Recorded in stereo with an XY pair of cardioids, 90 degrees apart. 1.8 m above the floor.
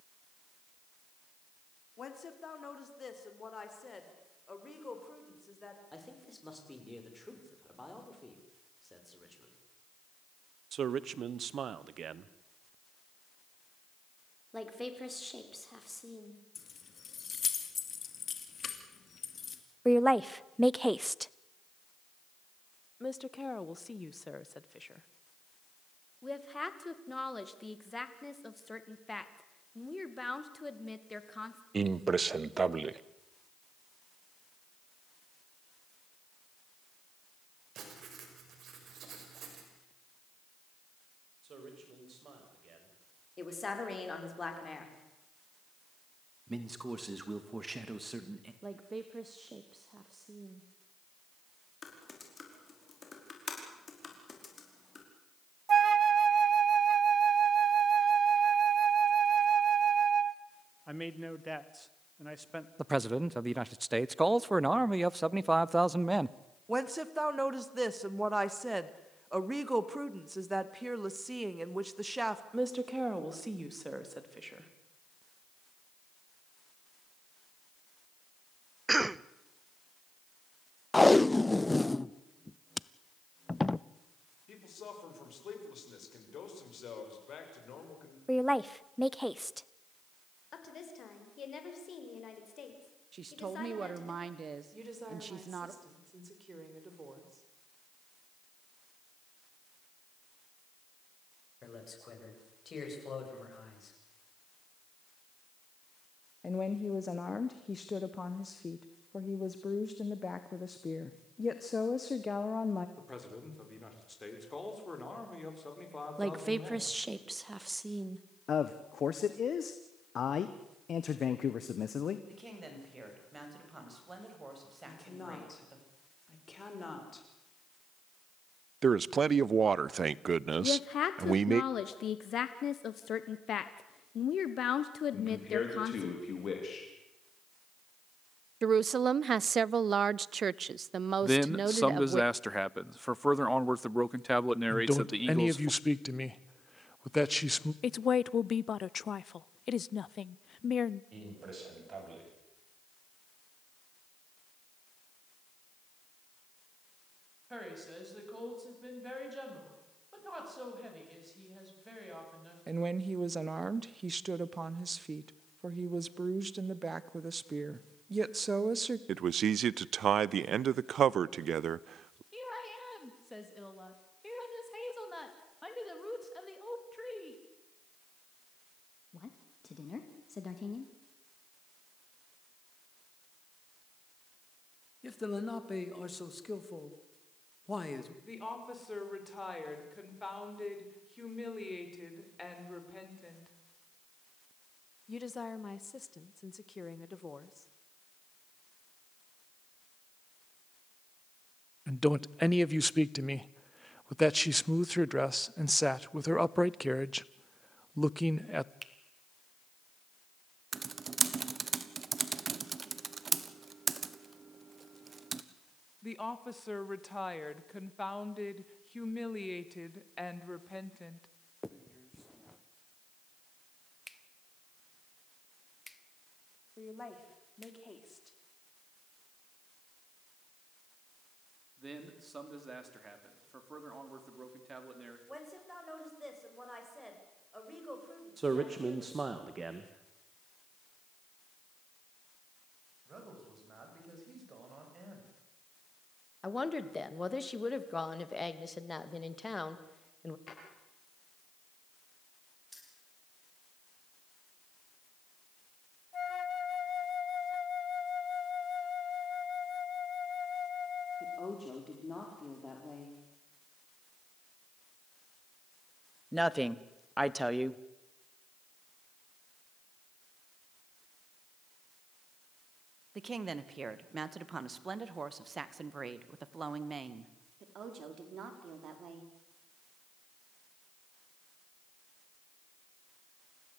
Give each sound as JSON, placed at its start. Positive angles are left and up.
{"t": 2.0, "sound": "a woman speaking", "azimuth_deg": 55, "distance_m": 3.5}
{"t": 5.9, "sound": "a man speaking", "azimuth_deg": 10, "distance_m": 6.5}
{"t": 10.7, "sound": "a man speaking", "azimuth_deg": -65, "distance_m": 1.0}
{"t": 14.5, "sound": "a woman speaking", "azimuth_deg": 10, "distance_m": 4.5}
{"t": 16.6, "sound": "keys jangling", "azimuth_deg": 50, "distance_m": 3.0}
{"t": 19.9, "sound": "a woman speaking", "azimuth_deg": -5, "distance_m": 0.8}
{"t": 23.0, "sound": "a woman speaking", "azimuth_deg": 20, "distance_m": 1.3}
{"t": 26.2, "sound": "a woman speaking", "azimuth_deg": 15, "distance_m": 2.5}
{"t": 31.7, "sound": "a man speaking", "azimuth_deg": -40, "distance_m": 1.0}
{"t": 37.8, "sound": "writing", "azimuth_deg": -70, "distance_m": 6.0}
{"t": 41.4, "sound": "a man speaking", "azimuth_deg": -55, "distance_m": 7.0}
{"t": 43.4, "sound": "a woman speaking", "azimuth_deg": 30, "distance_m": 6.0}
{"t": 46.5, "sound": "a man speaking", "azimuth_deg": -25, "distance_m": 2.0}
{"t": 48.6, "sound": "a woman speaking", "azimuth_deg": -30, "distance_m": 1.7}
{"t": 51.8, "sound": "typing on a keyboard", "azimuth_deg": 40, "distance_m": 5.5}
{"t": 55.7, "sound": "a flute", "azimuth_deg": -55, "distance_m": 0.8}
{"t": 60.9, "sound": "a man speaking", "azimuth_deg": -5, "distance_m": 1.9}
{"t": 62.8, "sound": "a man speaking", "azimuth_deg": -15, "distance_m": 0.6}
{"t": 66.7, "sound": "a woman speaking", "azimuth_deg": -15, "distance_m": 1.9}
{"t": 72.5, "sound": "a woman speaking", "azimuth_deg": -15, "distance_m": 3.5}
{"t": 78.9, "sound": "a cough", "azimuth_deg": -15, "distance_m": 0.8}
{"t": 80.9, "sound": "tape being pulled", "azimuth_deg": 15, "distance_m": 0.5}
{"t": 84.5, "sound": "a man speaking", "azimuth_deg": 65, "distance_m": 7.0}
{"t": 88.3, "sound": "a woman speaking", "azimuth_deg": -5, "distance_m": 1.0}
{"t": 90.5, "sound": "a woman speaking", "azimuth_deg": 60, "distance_m": 5.5}
{"t": 93.1, "sound": "a woman speaking", "azimuth_deg": -50, "distance_m": 1.5}
{"t": 94.7, "sound": "a woman speaking", "azimuth_deg": -30, "distance_m": 6.0}
{"t": 101.6, "sound": "a man speaking", "azimuth_deg": 50, "distance_m": 9.0}
{"t": 106.4, "sound": "a woman speaking", "azimuth_deg": 30, "distance_m": 1.6}
{"t": 113.0, "sound": "a man speaking", "azimuth_deg": 25, "distance_m": 6.5}
{"t": 116.2, "sound": "a woman speaking", "azimuth_deg": -20, "distance_m": 2.0}
{"t": 118.5, "sound": "a man speaking", "azimuth_deg": 55, "distance_m": 1.3}
{"t": 122.3, "sound": "a woman speaking", "azimuth_deg": -25, "distance_m": 8.0}
{"t": 124.9, "sound": "a woman speaking", "azimuth_deg": 30, "distance_m": 5.5}
{"t": 128.8, "sound": "a man speaking", "azimuth_deg": -45, "distance_m": 0.6}
{"t": 130.6, "sound": "a woman speaking", "azimuth_deg": 65, "distance_m": 1.1}
{"t": 135.1, "sound": "a man speaking", "azimuth_deg": 55, "distance_m": 4.0}
{"t": 138.6, "sound": "a woman speaking", "azimuth_deg": -55, "distance_m": 0.5}
{"t": 141.2, "sound": "a man speaking", "azimuth_deg": -5, "distance_m": 0.6}
{"t": 144.7, "sound": "a man speaking", "azimuth_deg": 5, "distance_m": 1.1}
{"t": 147.8, "sound": "a woman speaking", "azimuth_deg": 55, "distance_m": 0.7}
{"t": 151.1, "sound": "a man speaking", "azimuth_deg": -45, "distance_m": 9.5}
{"t": 157.5, "sound": "a woman speaking", "azimuth_deg": -10, "distance_m": 10.0}
{"t": 162.7, "sound": "a woman speaking", "azimuth_deg": -35, "distance_m": 1.2}
{"t": 169.1, "sound": "a man speaking", "azimuth_deg": -65, "distance_m": 0.6}
{"t": 172.3, "sound": "a woman speaking", "azimuth_deg": 5, "distance_m": 3.0}
{"t": 179.1, "sound": "a woman speaking", "azimuth_deg": 35, "distance_m": 2.5}
{"t": 185.0, "sound": "a man speaking", "azimuth_deg": 20, "distance_m": 3.0}
{"t": 188.2, "sound": "a woman speaking", "azimuth_deg": 20, "distance_m": 6.0}
{"t": 195.1, "sound": "a woman speaking", "azimuth_deg": 30, "distance_m": 1.9}
{"t": 201.9, "sound": "a man speaking", "azimuth_deg": 0, "distance_m": 0.7}
{"t": 208.8, "sound": "a finger snap", "azimuth_deg": -10, "distance_m": 1.8}
{"t": 210.7, "sound": "typing on a keyboard", "azimuth_deg": -40, "distance_m": 1.3}
{"t": 216.0, "sound": "a woman speaking", "azimuth_deg": 15, "distance_m": 1.8}
{"t": 221.6, "sound": "a finger snap", "azimuth_deg": 5, "distance_m": 1.1}
{"t": 226.8, "sound": "a woman speaking", "azimuth_deg": 25, "distance_m": 5.0}
{"t": 231.8, "sound": "a man speaking", "azimuth_deg": -35, "distance_m": 5.0}
{"t": 235.3, "sound": "a woman speaking", "azimuth_deg": 0, "distance_m": 7.5}
{"t": 238.4, "sound": "a man speaking", "azimuth_deg": -35, "distance_m": 1.8}
{"t": 243.1, "sound": "a man speaking", "azimuth_deg": -40, "distance_m": 9.5}
{"t": 246.4, "sound": "a woman speaking", "azimuth_deg": 25, "distance_m": 2.5}
{"t": 250.5, "sound": "a drawer", "azimuth_deg": 45, "distance_m": 9.5}
{"t": 252.7, "sound": "keys jangling", "azimuth_deg": 5, "distance_m": 6.5}
{"t": 256.1, "sound": "a flute", "azimuth_deg": 55, "distance_m": 0.7}
{"t": 261.2, "sound": "a woman speaking", "azimuth_deg": 25, "distance_m": 4.5}
{"t": 266.3, "sound": "a woman speaking", "azimuth_deg": -10, "distance_m": 1.2}
{"t": 273.1, "sound": "a woman speaking", "azimuth_deg": -40, "distance_m": 1.9}
{"t": 277.6, "sound": "a woman speaking", "azimuth_deg": -70, "distance_m": 4.5}